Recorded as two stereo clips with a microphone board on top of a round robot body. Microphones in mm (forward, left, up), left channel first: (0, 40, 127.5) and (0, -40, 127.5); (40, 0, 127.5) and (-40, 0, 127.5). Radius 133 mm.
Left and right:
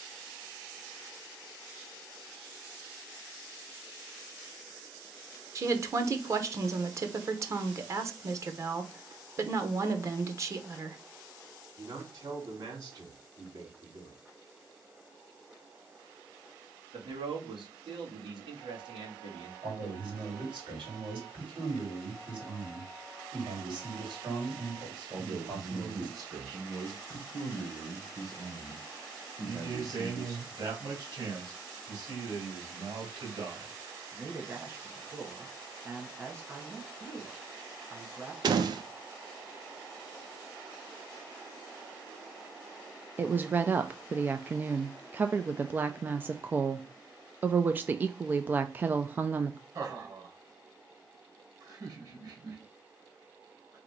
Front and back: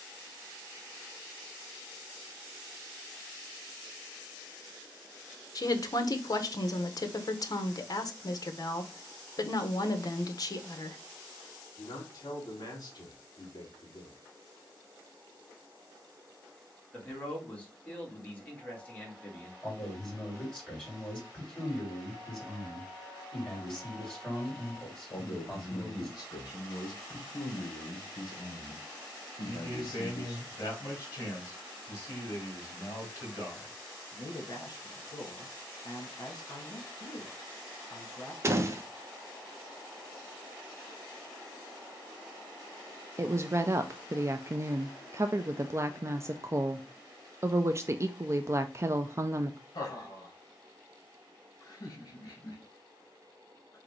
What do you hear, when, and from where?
5.5 s a woman speaking: 40° right, 0.9 m
11.8 s a man speaking: 45° right, 2.5 m
16.9 s a man speaking: 75° right, 2 m
19.6 s a man speaking: 85° right, 2.5 m
25.1 s a man speaking: 40° right, 1.2 m
29.4 s a man speaking: 55° right, 2.5 m
34.1 s a man speaking: 35° right, 1.9 m
38.4 s a door slam: 125° right, 0.6 m
43.2 s a woman speaking: 145° right, 0.5 m
49.8 s laughter: 50° right, 1.7 m